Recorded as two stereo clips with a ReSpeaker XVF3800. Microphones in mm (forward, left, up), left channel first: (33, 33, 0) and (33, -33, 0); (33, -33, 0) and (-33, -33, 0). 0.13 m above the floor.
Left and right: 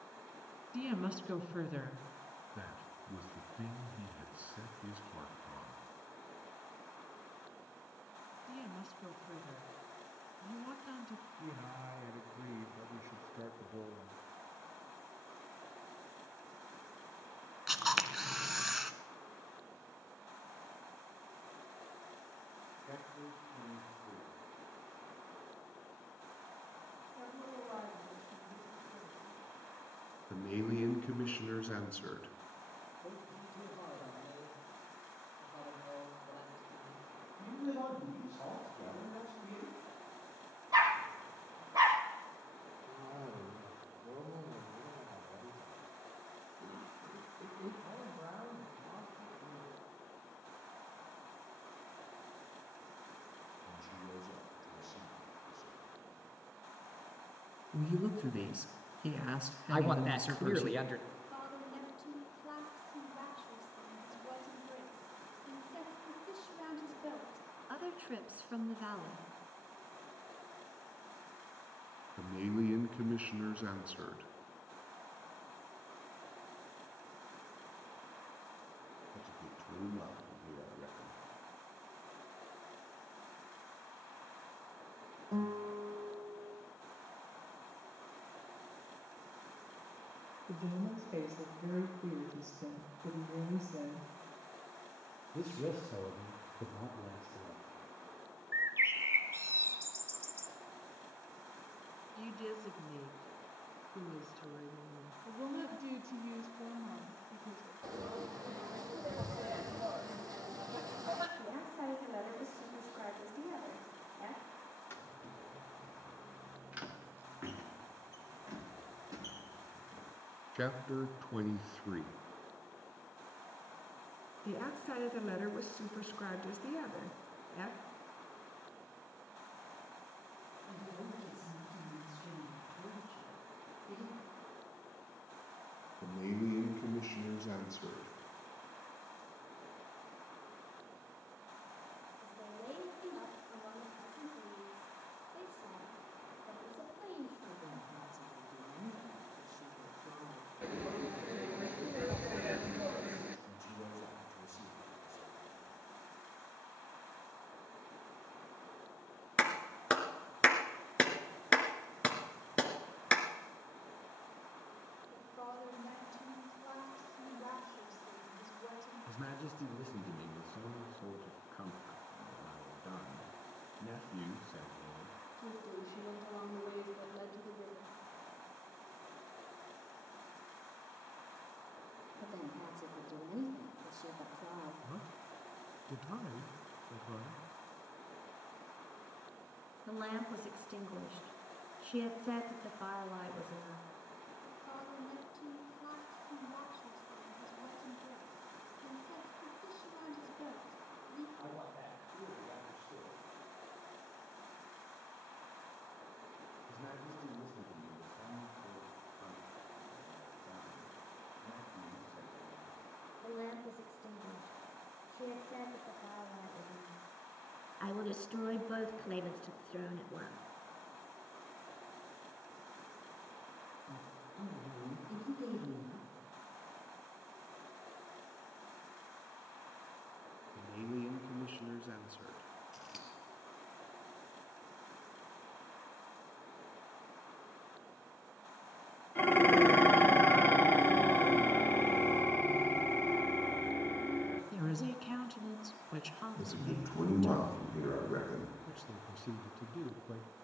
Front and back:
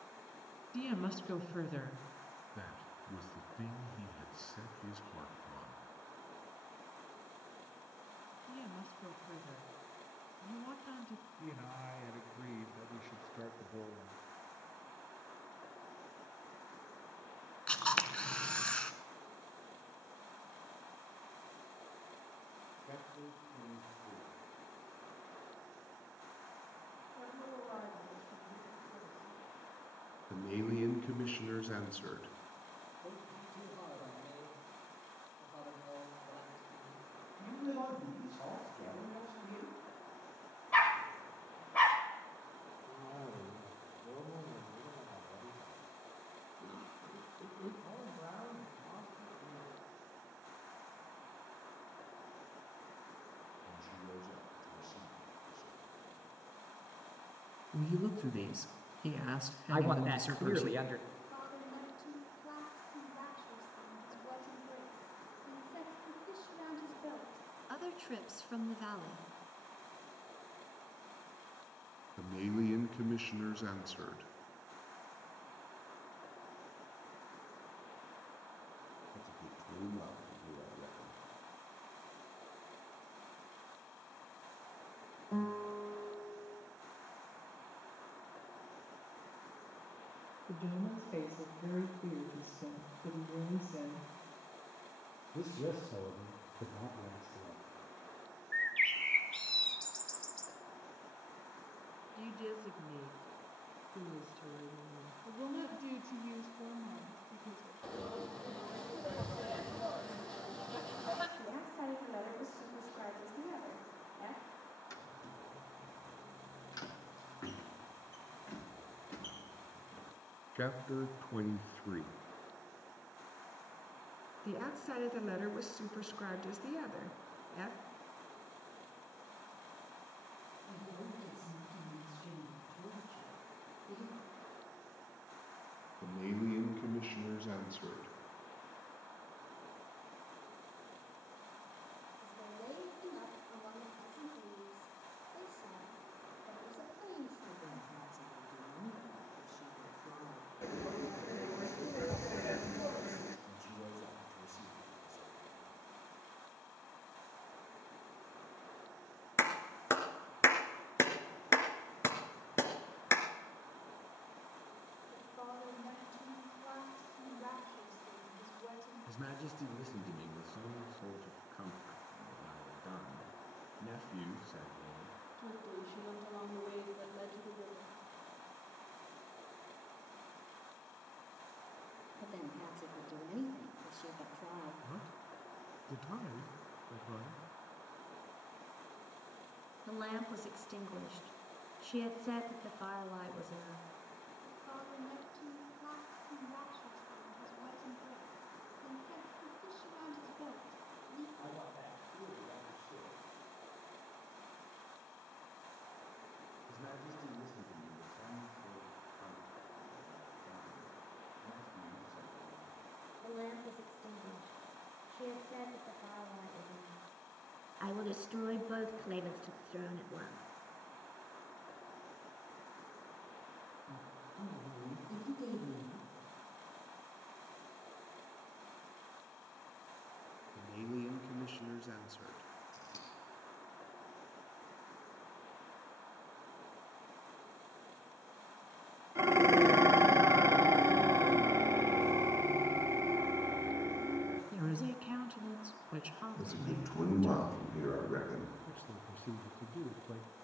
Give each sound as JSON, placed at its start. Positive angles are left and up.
{"t": 0.7, "sound": "a woman speaking", "azimuth_deg": -55, "distance_m": 1.3}
{"t": 2.5, "sound": "a man speaking", "azimuth_deg": -65, "distance_m": 1.2}
{"t": 8.5, "sound": "a woman speaking", "azimuth_deg": -15, "distance_m": 1.3}
{"t": 11.4, "sound": "a man speaking", "azimuth_deg": -95, "distance_m": 2.0}
{"t": 17.7, "sound": "a camera shutter", "azimuth_deg": -20, "distance_m": 1.0}
{"t": 22.8, "sound": "a man speaking", "azimuth_deg": 20, "distance_m": 8.5}
{"t": 27.2, "sound": "a woman speaking", "azimuth_deg": -20, "distance_m": 9.0}
{"t": 30.3, "sound": "a man speaking", "azimuth_deg": 45, "distance_m": 1.9}
{"t": 33.0, "sound": "a man speaking", "azimuth_deg": 50, "distance_m": 5.5}
{"t": 37.4, "sound": "a man speaking", "azimuth_deg": 25, "distance_m": 9.0}
{"t": 40.7, "sound": "a dog barking", "azimuth_deg": -65, "distance_m": 6.0}
{"t": 42.9, "sound": "a cough", "azimuth_deg": -70, "distance_m": 4.0}
{"t": 47.8, "sound": "a man speaking", "azimuth_deg": -55, "distance_m": 4.5}
{"t": 53.6, "sound": "a man speaking", "azimuth_deg": -5, "distance_m": 5.5}
{"t": 57.7, "sound": "a woman speaking", "azimuth_deg": -135, "distance_m": 1.2}
{"t": 59.7, "sound": "a man speaking", "azimuth_deg": 180, "distance_m": 1.4}
{"t": 61.1, "sound": "a woman speaking", "azimuth_deg": -10, "distance_m": 5.0}
{"t": 67.7, "sound": "a woman speaking", "azimuth_deg": -110, "distance_m": 1.2}
{"t": 72.2, "sound": "a man speaking", "azimuth_deg": -95, "distance_m": 1.2}
{"t": 79.1, "sound": "a man speaking", "azimuth_deg": -15, "distance_m": 3.5}
{"t": 85.3, "sound": "a guitar", "azimuth_deg": -70, "distance_m": 2.0}
{"t": 90.5, "sound": "a woman speaking", "azimuth_deg": -55, "distance_m": 2.5}
{"t": 95.3, "sound": "a man speaking", "azimuth_deg": 20, "distance_m": 2.5}
{"t": 98.5, "sound": "a bird", "azimuth_deg": -70, "distance_m": 1.4}
{"t": 102.2, "sound": "a woman speaking", "azimuth_deg": 160, "distance_m": 1.1}
{"t": 105.2, "sound": "a woman speaking", "azimuth_deg": -130, "distance_m": 2.5}
{"t": 107.8, "sound": "frying", "azimuth_deg": -75, "distance_m": 2.0}
{"t": 111.4, "sound": "a woman speaking", "azimuth_deg": -40, "distance_m": 10.0}
{"t": 114.9, "sound": "footsteps", "azimuth_deg": 35, "distance_m": 3.0}
{"t": 120.5, "sound": "a man speaking", "azimuth_deg": -10, "distance_m": 1.2}
{"t": 124.4, "sound": "a woman speaking", "azimuth_deg": 110, "distance_m": 1.4}
{"t": 130.7, "sound": "a woman speaking", "azimuth_deg": -5, "distance_m": 8.5}
{"t": 136.0, "sound": "a man speaking", "azimuth_deg": 60, "distance_m": 2.5}
{"t": 142.2, "sound": "a woman speaking", "azimuth_deg": -30, "distance_m": 5.0}
{"t": 147.5, "sound": "a woman speaking", "azimuth_deg": -70, "distance_m": 4.0}
{"t": 150.6, "sound": "frying", "azimuth_deg": -30, "distance_m": 1.6}
{"t": 153.5, "sound": "a man speaking", "azimuth_deg": 45, "distance_m": 6.0}
{"t": 159.4, "sound": "a clap", "azimuth_deg": 25, "distance_m": 1.7}
{"t": 165.1, "sound": "a woman speaking", "azimuth_deg": 55, "distance_m": 6.0}
{"t": 169.1, "sound": "a man speaking", "azimuth_deg": 80, "distance_m": 1.7}
{"t": 175.4, "sound": "a woman speaking", "azimuth_deg": 60, "distance_m": 4.0}
{"t": 182.2, "sound": "a woman speaking", "azimuth_deg": -100, "distance_m": 3.0}
{"t": 184.8, "sound": "a man speaking", "azimuth_deg": -65, "distance_m": 1.0}
{"t": 189.9, "sound": "a woman speaking", "azimuth_deg": -95, "distance_m": 1.7}
{"t": 194.4, "sound": "a woman speaking", "azimuth_deg": 75, "distance_m": 4.0}
{"t": 201.4, "sound": "a man speaking", "azimuth_deg": -5, "distance_m": 7.5}
{"t": 206.7, "sound": "a man speaking", "azimuth_deg": 20, "distance_m": 5.5}
{"t": 213.2, "sound": "a woman speaking", "azimuth_deg": 45, "distance_m": 2.5}
{"t": 217.8, "sound": "a woman speaking", "azimuth_deg": 135, "distance_m": 1.4}
{"t": 223.9, "sound": "a woman speaking", "azimuth_deg": -25, "distance_m": 6.5}
{"t": 230.6, "sound": "a man speaking", "azimuth_deg": -80, "distance_m": 1.7}
{"t": 232.7, "sound": "scissors", "azimuth_deg": -5, "distance_m": 3.5}
{"t": 239.2, "sound": "dishes clattering", "azimuth_deg": 145, "distance_m": 1.5}
{"t": 244.5, "sound": "a woman speaking", "azimuth_deg": 180, "distance_m": 1.2}
{"t": 246.4, "sound": "a man speaking", "azimuth_deg": 40, "distance_m": 6.0}
{"t": 248.7, "sound": "a man speaking", "azimuth_deg": 20, "distance_m": 1.4}